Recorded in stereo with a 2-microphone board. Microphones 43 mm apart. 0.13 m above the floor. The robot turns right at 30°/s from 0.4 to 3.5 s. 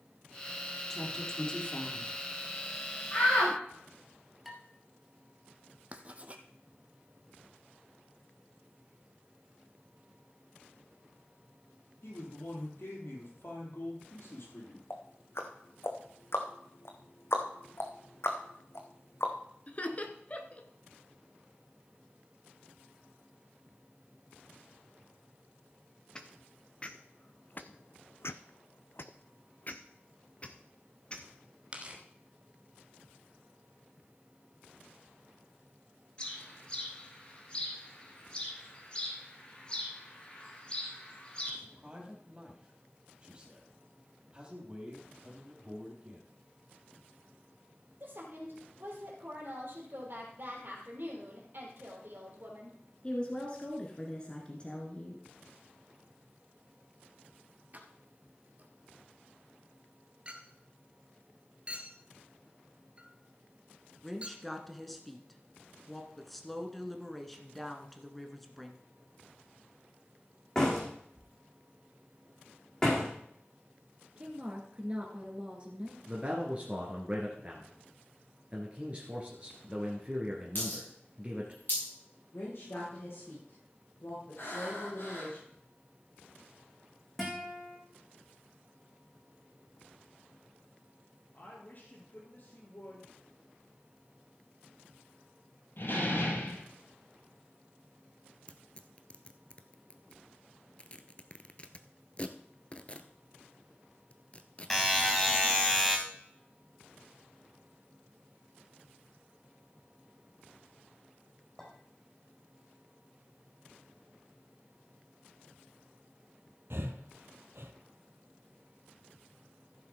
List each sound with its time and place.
0.9 s a woman speaking: 10° left, 3.5 m; by 2.1 s 45° left, 3.5 m
3.1 s a shout: 40° left (ahead or behind), 5.5 m; by 3.6 s 30° left (ahead or behind), 5.5 m
4.5 s dishes clattering: 5° right (ahead or behind), 1.9 m
5.9 s writing: 35° right (ahead or behind), 1.0 m
12.0 s a man speaking: 70° left (ahead or behind), 4 m
14.9 s ticking: 85° left, 1.7 m
19.7 s laughter: 35° left (ahead or behind), 1.4 m
26.1 s footsteps: 20° left (ahead or behind), 1.4 m; by 31.2 s 25° left (ahead or behind), 1.7 m
31.7 s tearing paper: 30° right (ahead or behind), 1.5 m
36.2 s a bird: 25° left (ahead or behind), 2.5 m
41.6 s a man speaking: 25° right (ahead or behind), 4 m
48.0 s a woman speaking: 55° right (ahead or behind), 4 m
53.0 s a woman speaking: 25° left (ahead or behind), 1.6 m
57.7 s keys jangling: 45° right (ahead or behind), 1.7 m
60.2 s a clink: 30° right (ahead or behind), 1.3 m
64.0 s a woman speaking: centre (ahead or behind), 1.4 m
70.5 s a door slam: 15° left (ahead or behind), 5 m
74.2 s a woman speaking: 30° right (ahead or behind), 2.5 m
76.1 s a man speaking: 30° right (ahead or behind), 2 m
80.5 s a dropped coin: 50° left (ahead or behind), 5.5 m
82.3 s a woman speaking: 65° left (ahead or behind), 5 m
84.4 s breathing: 60° left (ahead or behind), 5 m
87.2 s a guitar: centre (ahead or behind), 3.5 m
91.3 s a woman speaking: 50° left (ahead or behind), 2 m
95.8 s a door slam: 60° left (ahead or behind), 2.5 m
98.5 s tearing paper: 30° left (ahead or behind), 0.8 m
104.7 s a buzzer: 5° left (ahead or behind), 3 m
111.6 s a clink: 10° left (ahead or behind), 5 m
116.7 s breathing: 75° right (ahead or behind), 1.1 m